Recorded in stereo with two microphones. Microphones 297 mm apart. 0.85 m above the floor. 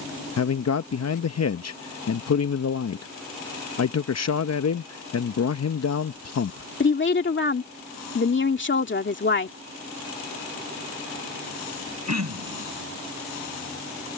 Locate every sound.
0.4 s a man speaking: 60° left (ahead or behind)
6.8 s a woman speaking: 40° left (ahead or behind)
12.1 s throat clearing: 65° right (ahead or behind)